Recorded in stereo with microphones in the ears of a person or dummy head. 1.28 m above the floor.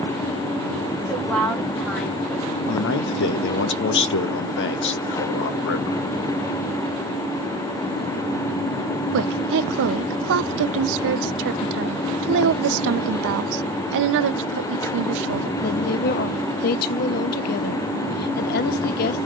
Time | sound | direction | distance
1.1 | a woman speaking | centre (ahead or behind) | 4.5 m
2.7 | a man speaking | 65° left (ahead or behind) | 1.7 m
9.1 | a woman speaking | 65° right (ahead or behind) | 1.0 m
15.6 | a woman speaking | 55° left (ahead or behind) | 1.3 m